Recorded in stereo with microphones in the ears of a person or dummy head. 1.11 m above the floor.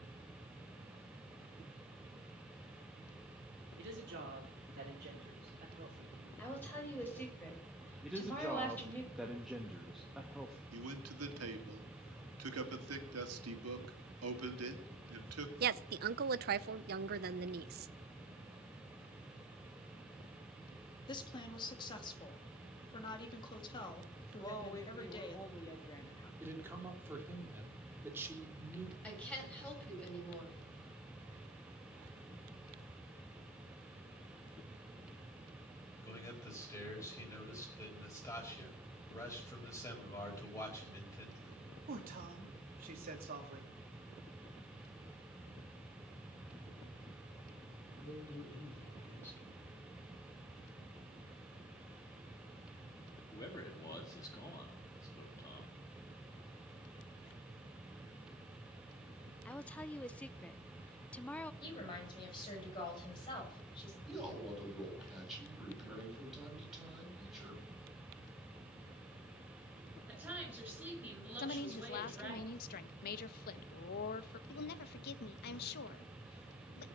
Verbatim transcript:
It is a job that engenders a healthy I will tell you a secret. It is a Tomorrow job afternoon. that engenders a healthy He went to the table, took up a thick, dusty book, opened it, and took. Yes, the uncle a trifle younger than the niece. This plan was successful, for not even Clotel, who had been every day. It had come up for him then that she knew. I can't help you anymore. Going up the stairs, he noticed that Nastasia rushed from the samovar to watch him intently. Poor Tom, she said softly. Whoever it was is gone, spoke Tom. I will tell you a secret. Tomorrow. He reminds me of Sir Dugald himself. She's. We all want a little patchy repairing from time to time, nature. At times, you're sleepy with the summoning his last remaining strength, Major Flint roared for. You will never forgive me, I'm sure.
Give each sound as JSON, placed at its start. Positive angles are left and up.
{"t": 3.8, "sound": "a woman speaking", "side_deg": -65, "distance_m": 3.0}
{"t": 6.4, "sound": "a woman speaking", "side_deg": 10, "distance_m": 5.5}
{"t": 8.0, "sound": "a woman speaking", "side_deg": -5, "distance_m": 1.3}
{"t": 10.7, "sound": "a man speaking", "side_deg": -80, "distance_m": 2.5}
{"t": 15.6, "sound": "a woman speaking", "side_deg": -50, "distance_m": 0.6}
{"t": 21.1, "sound": "a woman speaking", "side_deg": 25, "distance_m": 2.5}
{"t": 24.4, "sound": "a man speaking", "side_deg": 15, "distance_m": 2.0}
{"t": 26.4, "sound": "a man speaking", "side_deg": -10, "distance_m": 3.0}
{"t": 29.0, "sound": "a woman speaking", "side_deg": 10, "distance_m": 7.5}
{"t": 36.0, "sound": "a man speaking", "side_deg": 15, "distance_m": 4.5}
{"t": 41.9, "sound": "a man speaking", "side_deg": -45, "distance_m": 2.5}
{"t": 48.0, "sound": "a man speaking", "side_deg": 15, "distance_m": 8.0}
{"t": 53.3, "sound": "a man speaking", "side_deg": 20, "distance_m": 2.5}
{"t": 59.5, "sound": "a woman speaking", "side_deg": 10, "distance_m": 0.5}
{"t": 61.6, "sound": "a woman speaking", "side_deg": 25, "distance_m": 6.5}
{"t": 64.0, "sound": "a man speaking", "side_deg": -5, "distance_m": 8.5}
{"t": 70.1, "sound": "a woman speaking", "side_deg": -5, "distance_m": 8.5}
{"t": 71.4, "sound": "a woman speaking", "side_deg": 50, "distance_m": 0.9}
{"t": 74.5, "sound": "a woman speaking", "side_deg": 55, "distance_m": 1.0}